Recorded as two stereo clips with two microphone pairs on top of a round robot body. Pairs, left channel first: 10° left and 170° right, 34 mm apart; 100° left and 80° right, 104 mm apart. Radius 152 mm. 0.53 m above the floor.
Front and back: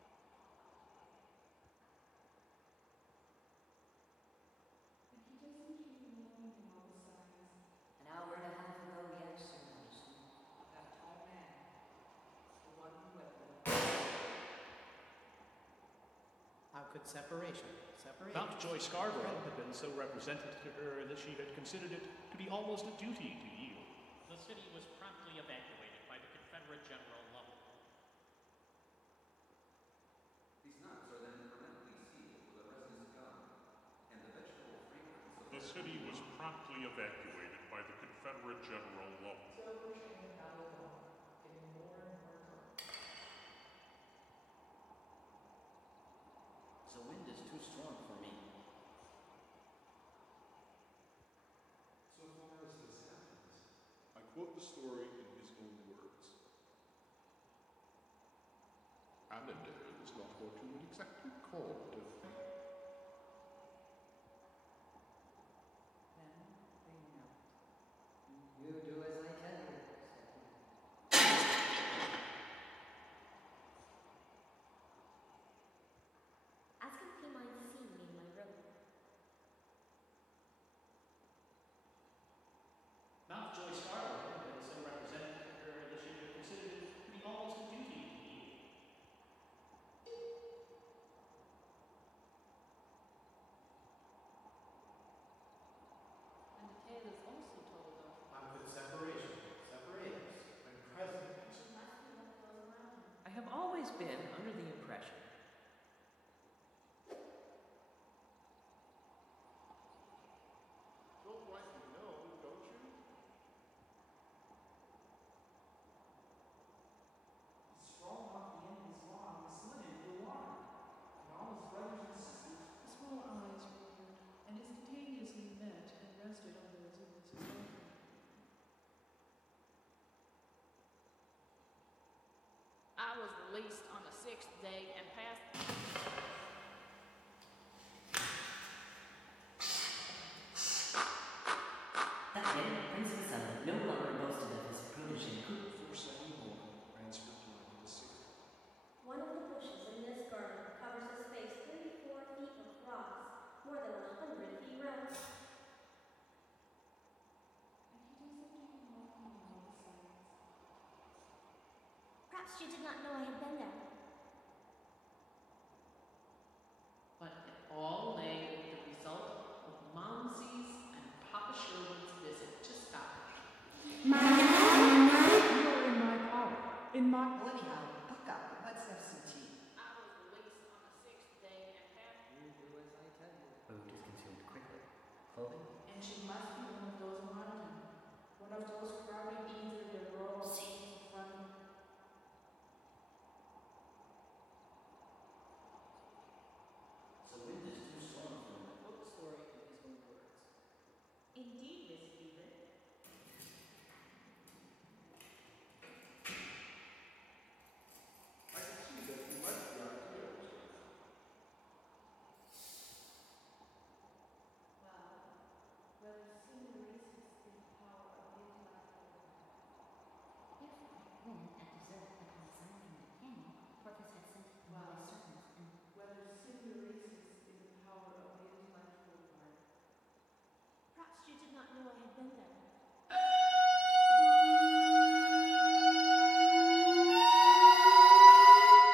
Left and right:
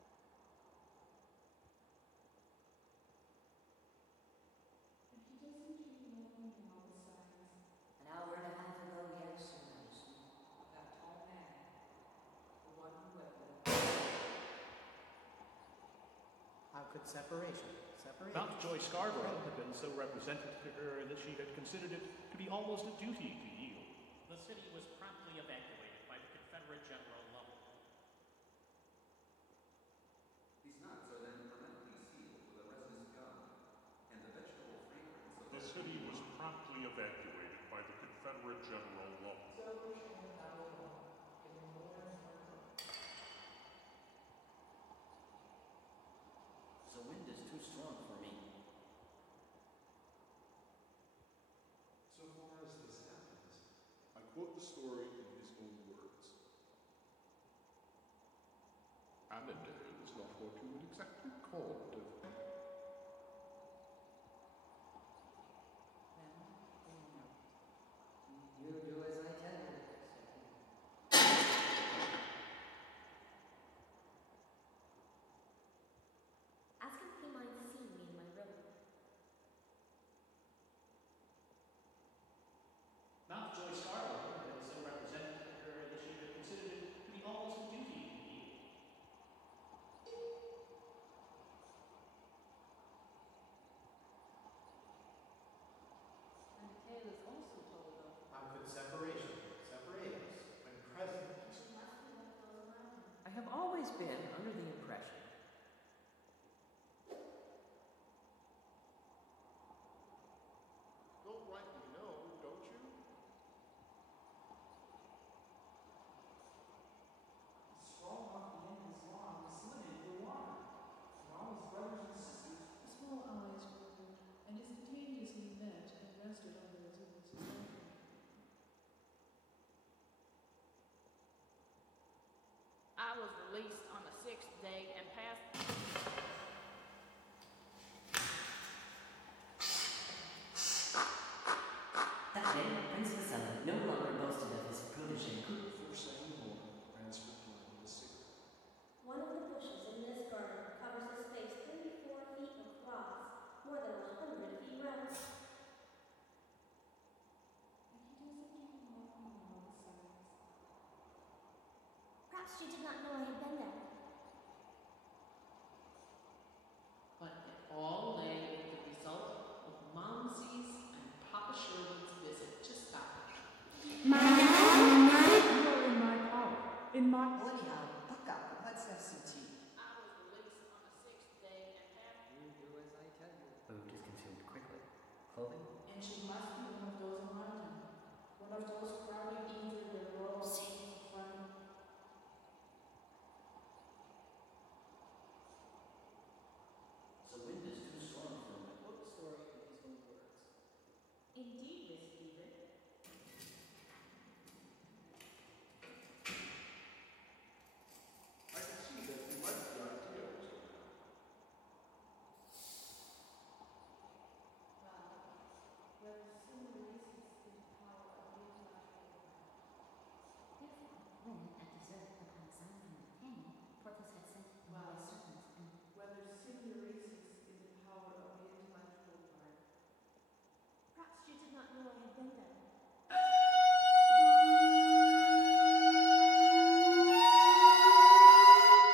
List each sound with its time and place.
5.1 s a woman speaking: 30° left, 1.9 m
8.0 s a woman speaking: 30° right, 1.5 m
10.6 s a woman speaking: 90° right, 1.7 m
13.7 s a thud: 5° left, 1.6 m
16.7 s a man speaking: 85° left, 0.7 m
18.3 s a man speaking: 55° right, 0.7 m
24.3 s a man speaking: 30° right, 0.8 m
30.6 s a man speaking: 35° left, 1.8 m
35.5 s a man speaking: 80° right, 0.7 m
39.5 s a woman speaking: 25° left, 2.5 m
42.8 s dishes clattering: 130° right, 1.0 m
46.9 s a man speaking: 20° right, 1.1 m
52.1 s a man speaking: 10° left, 2 m
54.1 s a man speaking: 105° right, 0.9 m
59.3 s a man speaking: 25° right, 0.8 m
62.2 s a guitar: 160° left, 0.6 m
66.0 s a woman speaking: 10° left, 1.0 m
68.5 s a man speaking: 45° left, 1.2 m
71.1 s breaking glass: 120° left, 0.6 m
76.8 s a woman speaking: 25° left, 1.0 m
83.3 s a man speaking: 70° right, 1.5 m
90.1 s a cowbell: 35° right, 1.3 m
96.6 s a woman speaking: 95° left, 1.0 m
98.3 s a man speaking: 20° left, 1.9 m
101.4 s a woman speaking: 40° right, 2.5 m
103.2 s a man speaking: 135° left, 0.7 m
107.1 s a whoosh: 55° right, 0.7 m
111.2 s a man speaking: 175° right, 0.9 m
117.7 s a woman speaking: 95° right, 1.5 m
122.8 s a woman speaking: 85° left, 1.3 m
127.3 s an explosion: 35° right, 0.5 m
133.0 s a woman speaking: 40° right, 0.6 m
135.5 s writing: 135° right, 1.0 m
140.9 s a clap: 100° left, 0.5 m
142.3 s a man speaking: 120° right, 1.4 m
145.7 s a man speaking: 95° right, 1.3 m
149.0 s a woman speaking: 75° left, 2 m
155.1 s chopping: 30° right, 1.2 m
157.9 s a woman speaking: 80° left, 2.0 m
162.3 s a woman speaking: 45° right, 0.9 m
167.2 s a woman speaking: 65° left, 1.0 m
173.2 s a cupboard door: 150° right, 0.6 m
175.5 s a woman speaking: 95° right, 0.7 m
177.4 s a woman speaking: 155° left, 0.9 m
179.8 s a woman speaking: 105° right, 1.3 m
182.3 s a man speaking: 145° right, 0.7 m
183.7 s a man speaking: 145° right, 0.9 m
185.9 s a woman speaking: 75° left, 1.7 m
190.4 s whispering: 150° left, 0.9 m
197.2 s a man speaking: 25° left, 2.5 m
198.7 s a man speaking: 75° right, 0.9 m
201.3 s a woman speaking: 125° left, 1.6 m
203.0 s keys jangling: 10° left, 0.9 m
208.5 s a man speaking: 15° left, 1.6 m
212.3 s laughter: 90° left, 1.9 m
214.8 s a woman speaking: 35° left, 2.5 m
220.6 s a woman speaking: 35° left, 1.0 m
224.7 s a woman speaking: 15° right, 1.6 m
230.9 s a woman speaking: 55° right, 1.0 m
233.1 s a scream: 160° left, 1.4 m